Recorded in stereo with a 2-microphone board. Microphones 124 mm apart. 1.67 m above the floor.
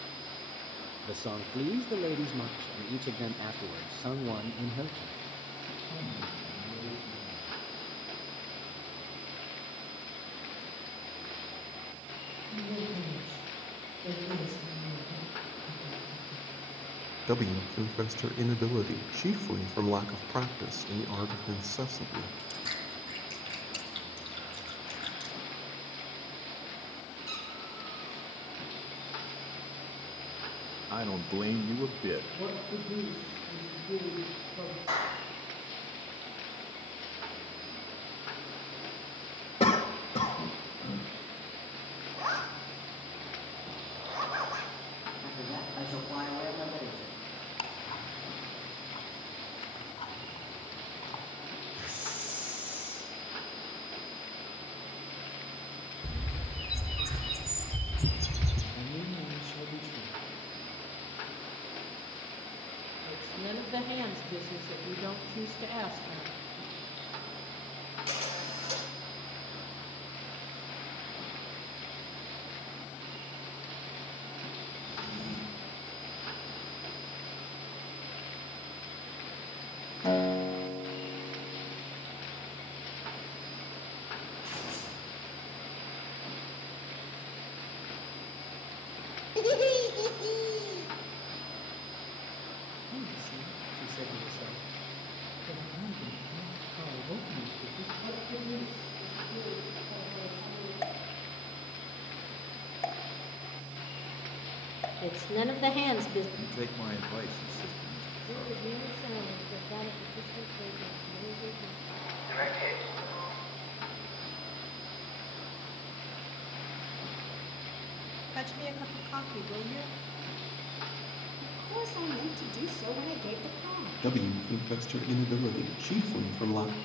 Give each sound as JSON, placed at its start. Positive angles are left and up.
{"t": 1.0, "sound": "a man speaking", "side_deg": -40, "distance_m": 0.5}
{"t": 5.9, "sound": "a man speaking", "side_deg": 10, "distance_m": 7.5}
{"t": 12.5, "sound": "a woman speaking", "side_deg": -50, "distance_m": 7.5}
{"t": 17.3, "sound": "a man speaking", "side_deg": -25, "distance_m": 0.6}
{"t": 22.4, "sound": "chewing", "side_deg": -50, "distance_m": 3.0}
{"t": 27.3, "sound": "a cat meowing", "side_deg": 25, "distance_m": 4.5}
{"t": 30.9, "sound": "a man speaking", "side_deg": -30, "distance_m": 0.5}
{"t": 32.4, "sound": "a woman speaking", "side_deg": -25, "distance_m": 2.5}
{"t": 34.9, "sound": "a clap", "side_deg": -35, "distance_m": 6.5}
{"t": 39.6, "sound": "a cough", "side_deg": 60, "distance_m": 1.7}
{"t": 42.1, "sound": "a zipper", "side_deg": -30, "distance_m": 3.0}
{"t": 45.2, "sound": "a man speaking", "side_deg": -10, "distance_m": 3.0}
{"t": 47.6, "sound": "ticking", "side_deg": 50, "distance_m": 2.5}
{"t": 51.7, "sound": "a hiss", "side_deg": -15, "distance_m": 2.5}
{"t": 56.0, "sound": "a bird", "side_deg": -60, "distance_m": 0.7}
{"t": 58.7, "sound": "a man speaking", "side_deg": 55, "distance_m": 1.0}
{"t": 63.0, "sound": "a woman speaking", "side_deg": -35, "distance_m": 2.0}
{"t": 68.1, "sound": "a camera shutter", "side_deg": -55, "distance_m": 9.0}
{"t": 74.8, "sound": "a drawer", "side_deg": -75, "distance_m": 3.0}
{"t": 80.0, "sound": "a guitar", "side_deg": 30, "distance_m": 1.9}
{"t": 84.4, "sound": "tearing paper", "side_deg": -20, "distance_m": 5.0}
{"t": 89.4, "sound": "laughter", "side_deg": 40, "distance_m": 1.0}
{"t": 92.9, "sound": "a man speaking", "side_deg": -40, "distance_m": 1.4}
{"t": 98.0, "sound": "a woman speaking", "side_deg": -80, "distance_m": 9.0}
{"t": 100.8, "sound": "a pop", "side_deg": 25, "distance_m": 1.5}
{"t": 105.0, "sound": "a woman speaking", "side_deg": 60, "distance_m": 0.8}
{"t": 106.4, "sound": "a man speaking", "side_deg": 15, "distance_m": 0.7}
{"t": 108.3, "sound": "a woman speaking", "side_deg": 20, "distance_m": 1.0}
{"t": 111.9, "sound": "a man speaking", "side_deg": 30, "distance_m": 3.5}
{"t": 118.3, "sound": "a woman speaking", "side_deg": 0, "distance_m": 1.5}
{"t": 121.4, "sound": "a woman speaking", "side_deg": -65, "distance_m": 1.4}
{"t": 124.0, "sound": "a man speaking", "side_deg": 70, "distance_m": 1.2}